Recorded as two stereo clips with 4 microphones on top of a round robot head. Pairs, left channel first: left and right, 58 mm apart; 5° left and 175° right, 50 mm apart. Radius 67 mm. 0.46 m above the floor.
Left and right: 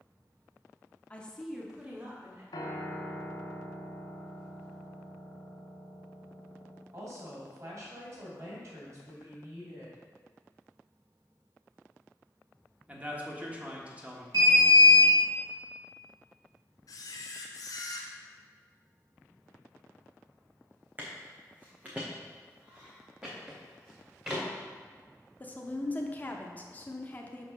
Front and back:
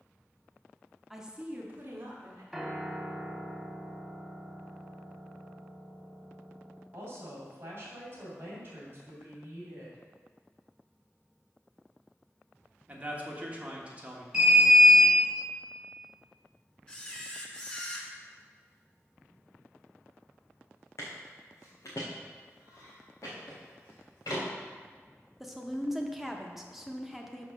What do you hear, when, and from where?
1.1 s a woman speaking: 105° left, 1.1 m; by 2.4 s 145° right, 2 m
2.5 s a piano: 95° left, 1.1 m
6.9 s a woman speaking: 130° right, 2.5 m
12.9 s a man speaking: 135° right, 1.4 m
14.3 s an alarm: 100° right, 2.5 m
16.9 s a camera shutter: 75° left, 1.5 m
21.0 s footsteps: 30° right, 2 m; by 24.4 s 15° right, 4 m
25.4 s a woman speaking: 105° left, 0.8 m